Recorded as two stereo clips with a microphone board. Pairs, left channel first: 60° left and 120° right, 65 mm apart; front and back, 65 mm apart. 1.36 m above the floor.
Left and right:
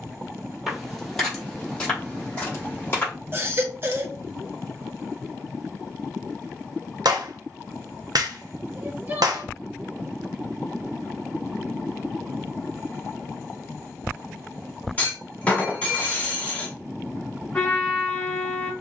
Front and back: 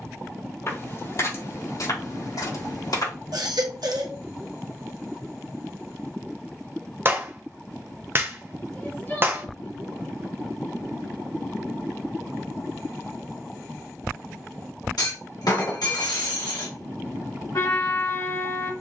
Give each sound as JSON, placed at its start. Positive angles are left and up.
{"t": 0.7, "sound": "footsteps", "azimuth_deg": -35, "distance_m": 2.0}
{"t": 3.3, "sound": "a baby crying", "azimuth_deg": -175, "distance_m": 0.8}
{"t": 7.0, "sound": "a clap", "azimuth_deg": -125, "distance_m": 0.8}
{"t": 8.7, "sound": "crying", "azimuth_deg": -50, "distance_m": 1.9}
{"t": 15.0, "sound": "a clunk", "azimuth_deg": -5, "distance_m": 1.7}
{"t": 17.5, "sound": "a trumpet", "azimuth_deg": -15, "distance_m": 1.5}